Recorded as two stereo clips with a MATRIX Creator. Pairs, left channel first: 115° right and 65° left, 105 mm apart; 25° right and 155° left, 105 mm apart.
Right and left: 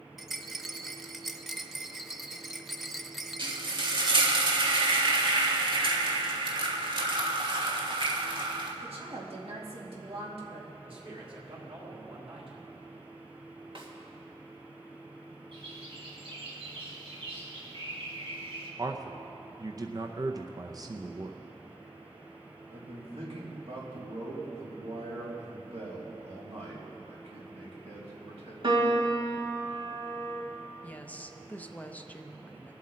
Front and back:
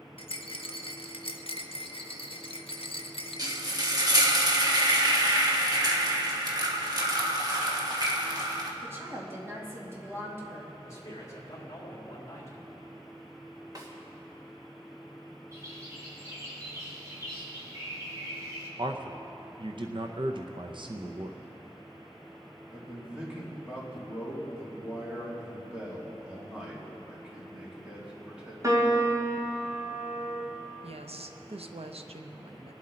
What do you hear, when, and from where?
0.2 s a rattle: 20° right, 0.7 m
3.4 s frying: 110° left, 1.5 m
8.8 s a woman speaking: 90° left, 2.5 m
10.8 s a man speaking: 35° left, 3 m
13.8 s a snare drum: 105° left, 1.7 m
15.5 s a bird: 100° left, 4 m
18.8 s a man speaking: 120° left, 0.6 m
22.7 s a man speaking: 80° left, 3 m
28.6 s a piano: 100° left, 1.6 m
30.8 s a woman speaking: 170° left, 0.7 m